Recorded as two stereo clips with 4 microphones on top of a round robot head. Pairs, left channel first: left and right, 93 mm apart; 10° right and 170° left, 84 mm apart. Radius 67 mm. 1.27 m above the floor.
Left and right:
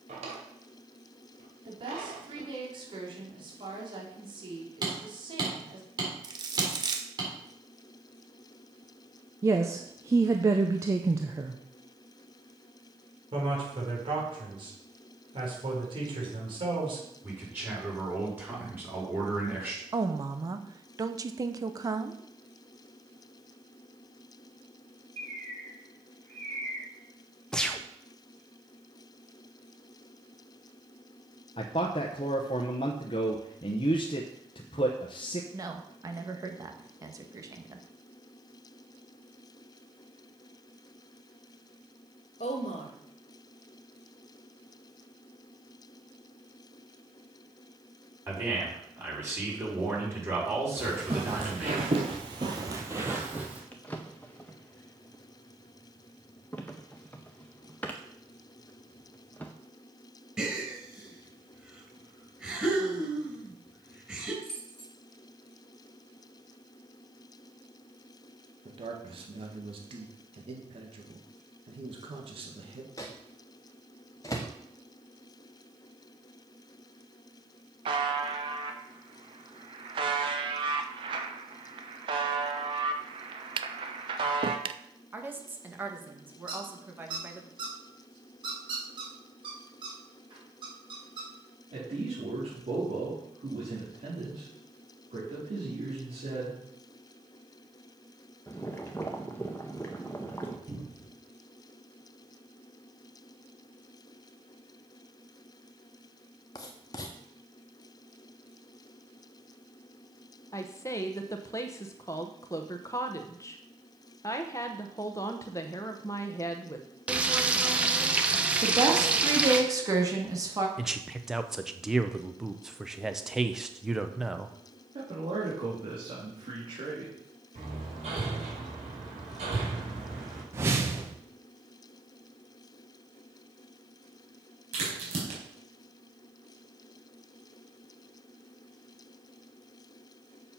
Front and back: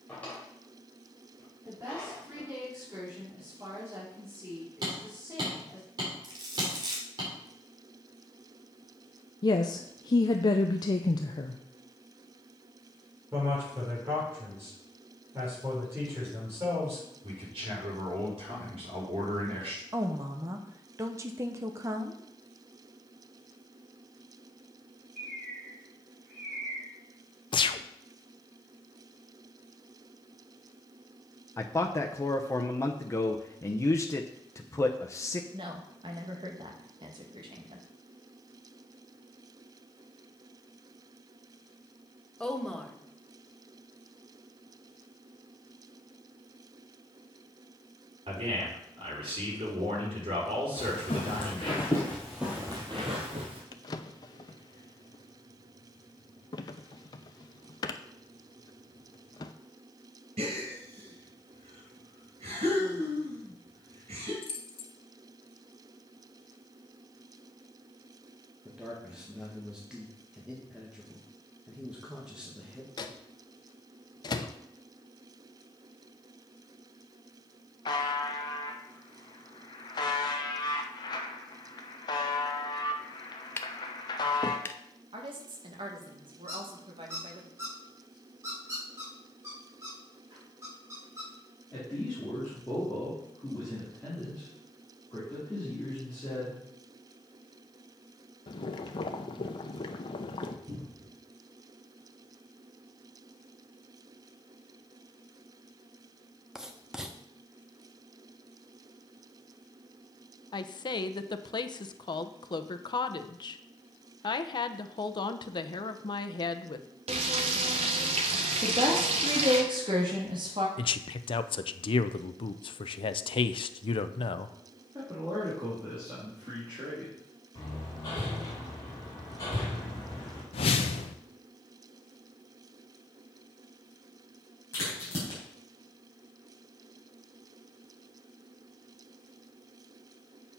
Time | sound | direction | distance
0.1 | a drawer | 85° right | 2.5 m
1.6 | a woman speaking | 120° right | 3 m
4.8 | hammering | 135° right | 3.5 m
6.2 | crushing | 135° right | 1.5 m
9.4 | a woman speaking | 35° right | 0.6 m
13.3 | a man speaking | 120° right | 4.5 m
17.2 | a man speaking | 155° right | 5 m
19.9 | a woman speaking | 135° right | 1.0 m
25.2 | a bird | 100° right | 5.5 m
27.5 | a gunshot | 5° left | 0.6 m
31.6 | a man speaking | 50° left | 0.8 m
35.5 | a woman speaking | 145° right | 1.5 m
42.4 | a woman speaking | 70° left | 1.6 m
48.3 | a man speaking | 155° right | 5 m
50.8 | footsteps | 40° right | 3 m
53.7 | a drawer | 15° left | 0.5 m
60.4 | a gasp | 170° right | 4.5 m
64.4 | keys jangling | 5° left | 1.4 m
68.7 | a man speaking | 105° right | 1.8 m
73.0 | a microwave | 25° left | 0.8 m
77.8 | a buzzer | 55° right | 0.9 m
83.6 | tapping | 70° right | 0.5 m
85.1 | a woman speaking | 160° right | 1.7 m
86.5 | a squeak | 120° right | 3 m
91.7 | a man speaking | 85° right | 3.5 m
98.5 | boiling | 15° left | 0.8 m
100.7 | a cupboard door | 155° right | 3.5 m
106.5 | writing | 90° left | 0.7 m
110.5 | a woman speaking | 25° left | 0.8 m
117.1 | frying | 165° right | 0.9 m
118.6 | a woman speaking | 145° right | 1.6 m
120.8 | a man speaking | 5° right | 0.6 m
125.0 | a man speaking | 115° right | 2.5 m
127.5 | hammering | 75° right | 4.5 m
130.5 | a whoosh | 20° right | 0.7 m
134.7 | a crack | 75° right | 4 m